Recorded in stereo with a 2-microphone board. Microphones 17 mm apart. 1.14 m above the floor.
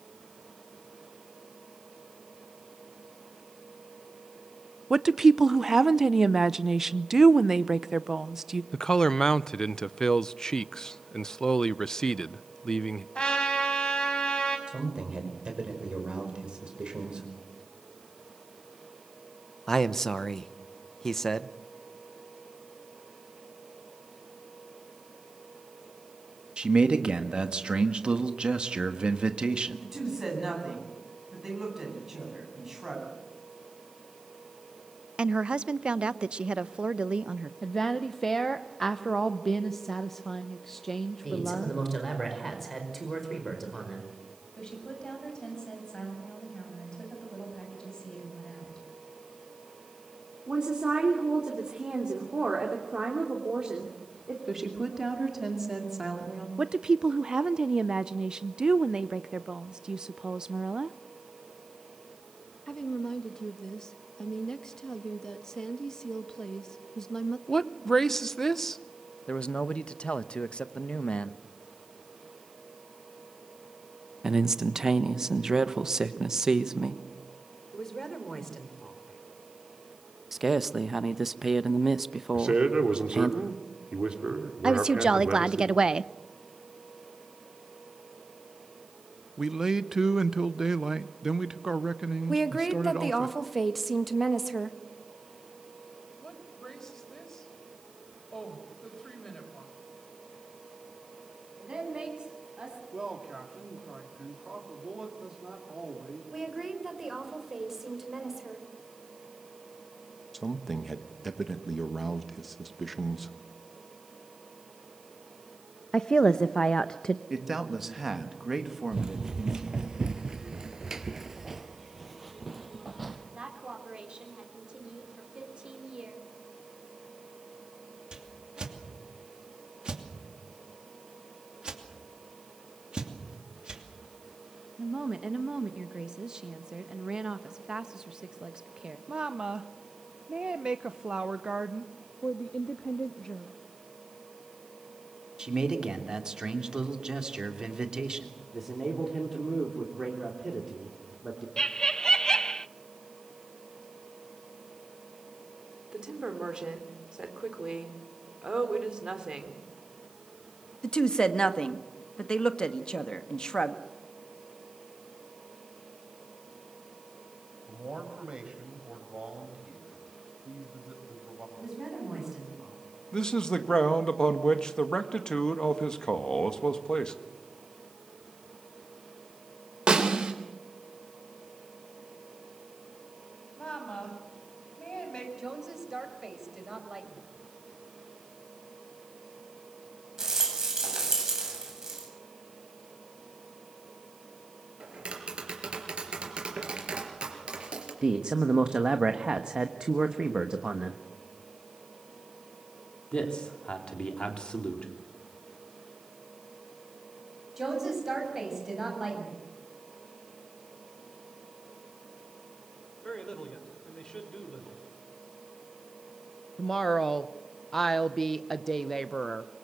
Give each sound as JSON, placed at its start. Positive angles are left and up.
{"t": 4.9, "sound": "a woman speaking", "side_deg": -25, "distance_m": 0.7}
{"t": 8.7, "sound": "a man speaking", "side_deg": 40, "distance_m": 0.5}
{"t": 13.2, "sound": "a trumpet", "side_deg": 55, "distance_m": 5.0}
{"t": 14.7, "sound": "a man speaking", "side_deg": -65, "distance_m": 6.0}
{"t": 19.7, "sound": "a man speaking", "side_deg": 20, "distance_m": 0.9}
{"t": 26.6, "sound": "a man speaking", "side_deg": -70, "distance_m": 1.3}
{"t": 29.8, "sound": "a woman speaking", "side_deg": -25, "distance_m": 9.0}
{"t": 35.2, "sound": "a woman speaking", "side_deg": -65, "distance_m": 0.6}
{"t": 37.6, "sound": "a woman speaking", "side_deg": 25, "distance_m": 0.8}
{"t": 41.2, "sound": "a man speaking", "side_deg": 5, "distance_m": 5.0}
{"t": 44.6, "sound": "a woman speaking", "side_deg": 40, "distance_m": 8.0}
{"t": 50.5, "sound": "a woman speaking", "side_deg": -50, "distance_m": 3.0}
{"t": 54.5, "sound": "a woman speaking", "side_deg": -25, "distance_m": 2.5}
{"t": 56.6, "sound": "a woman speaking", "side_deg": -45, "distance_m": 0.5}
{"t": 62.7, "sound": "a woman speaking", "side_deg": 40, "distance_m": 1.6}
{"t": 67.5, "sound": "a woman speaking", "side_deg": 25, "distance_m": 0.8}
{"t": 69.3, "sound": "a man speaking", "side_deg": 70, "distance_m": 0.8}
{"t": 74.2, "sound": "a man speaking", "side_deg": -25, "distance_m": 1.3}
{"t": 77.7, "sound": "a woman speaking", "side_deg": 30, "distance_m": 3.5}
{"t": 80.3, "sound": "a man speaking", "side_deg": -20, "distance_m": 0.7}
{"t": 82.3, "sound": "a man speaking", "side_deg": -60, "distance_m": 2.5}
{"t": 84.6, "sound": "a woman speaking", "side_deg": -50, "distance_m": 0.6}
{"t": 89.4, "sound": "a man speaking", "side_deg": -30, "distance_m": 0.7}
{"t": 92.3, "sound": "a woman speaking", "side_deg": -5, "distance_m": 1.7}
{"t": 96.2, "sound": "a woman speaking", "side_deg": 35, "distance_m": 4.5}
{"t": 101.6, "sound": "a woman speaking", "side_deg": -65, "distance_m": 7.5}
{"t": 102.9, "sound": "a man speaking", "side_deg": -30, "distance_m": 3.0}
{"t": 106.3, "sound": "a woman speaking", "side_deg": -20, "distance_m": 4.0}
{"t": 110.3, "sound": "a man speaking", "side_deg": 0, "distance_m": 1.4}
{"t": 115.9, "sound": "a woman speaking", "side_deg": 40, "distance_m": 0.7}
{"t": 117.3, "sound": "a man speaking", "side_deg": -20, "distance_m": 2.0}
{"t": 118.9, "sound": "running footsteps", "side_deg": -50, "distance_m": 2.5}
{"t": 123.3, "sound": "a woman speaking", "side_deg": -65, "distance_m": 4.0}
{"t": 128.1, "sound": "a whoosh", "side_deg": -45, "distance_m": 2.5}
{"t": 134.8, "sound": "a woman speaking", "side_deg": -50, "distance_m": 1.2}
{"t": 139.1, "sound": "a woman speaking", "side_deg": -55, "distance_m": 0.7}
{"t": 142.2, "sound": "a woman speaking", "side_deg": 60, "distance_m": 0.7}
{"t": 145.4, "sound": "a man speaking", "side_deg": -40, "distance_m": 3.0}
{"t": 148.5, "sound": "a man speaking", "side_deg": -5, "distance_m": 3.5}
{"t": 151.6, "sound": "laughter", "side_deg": 35, "distance_m": 0.8}
{"t": 155.9, "sound": "a woman speaking", "side_deg": -60, "distance_m": 3.0}
{"t": 160.8, "sound": "a woman speaking", "side_deg": 45, "distance_m": 1.5}
{"t": 167.7, "sound": "a man speaking", "side_deg": -55, "distance_m": 5.5}
{"t": 171.6, "sound": "a woman speaking", "side_deg": -25, "distance_m": 8.0}
{"t": 173.1, "sound": "a man speaking", "side_deg": 40, "distance_m": 1.7}
{"t": 179.9, "sound": "a snare drum", "side_deg": -60, "distance_m": 3.5}
{"t": 183.6, "sound": "a woman speaking", "side_deg": 50, "distance_m": 6.5}
{"t": 185.4, "sound": "a woman speaking", "side_deg": -20, "distance_m": 4.5}
{"t": 190.2, "sound": "a rattle", "side_deg": -35, "distance_m": 8.0}
{"t": 194.8, "sound": "tapping", "side_deg": -70, "distance_m": 3.5}
{"t": 198.0, "sound": "a man speaking", "side_deg": -50, "distance_m": 1.2}
{"t": 203.1, "sound": "a man speaking", "side_deg": 65, "distance_m": 3.5}
{"t": 207.6, "sound": "a woman speaking", "side_deg": -25, "distance_m": 6.5}
{"t": 213.0, "sound": "a man speaking", "side_deg": 45, "distance_m": 4.0}
{"t": 216.6, "sound": "a woman speaking", "side_deg": 25, "distance_m": 0.7}